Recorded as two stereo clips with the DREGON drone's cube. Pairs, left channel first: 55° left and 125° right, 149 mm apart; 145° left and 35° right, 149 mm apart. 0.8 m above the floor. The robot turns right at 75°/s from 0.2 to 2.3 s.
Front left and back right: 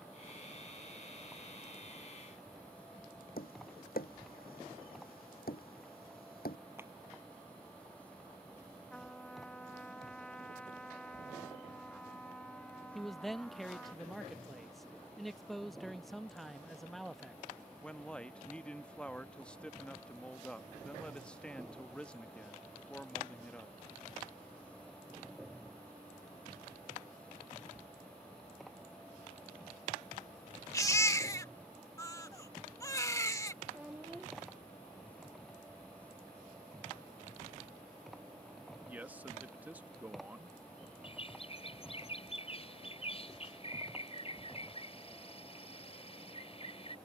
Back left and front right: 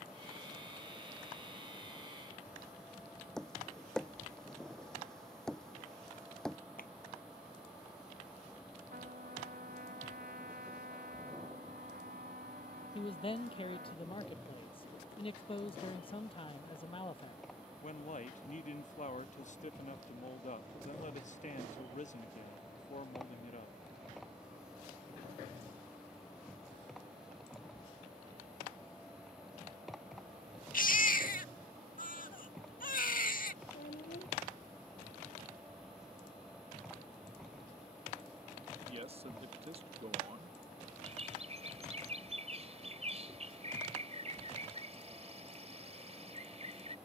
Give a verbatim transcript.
He was then carried to the marketplace and exposed during some time as a malefactor. When light, knead in flour till stiff enough to mold up, then let it stand till risen again, before molding it up. Yes, so Hippicus, go on.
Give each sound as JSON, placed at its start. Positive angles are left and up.
{"t": 3.4, "sound": "tapping", "azimuth_deg": 60}
{"t": 6.8, "sound": "a clap", "azimuth_deg": 160}
{"t": 8.9, "sound": "a trumpet", "azimuth_deg": -30}
{"t": 12.9, "sound": "a man speaking", "azimuth_deg": 145}
{"t": 17.8, "sound": "a man speaking", "azimuth_deg": 135}
{"t": 30.7, "sound": "a baby crying", "azimuth_deg": 125}
{"t": 33.7, "sound": "a child speaking", "azimuth_deg": 155}
{"t": 38.8, "sound": "a man speaking", "azimuth_deg": -50}
{"t": 41.0, "sound": "a bird", "azimuth_deg": 10}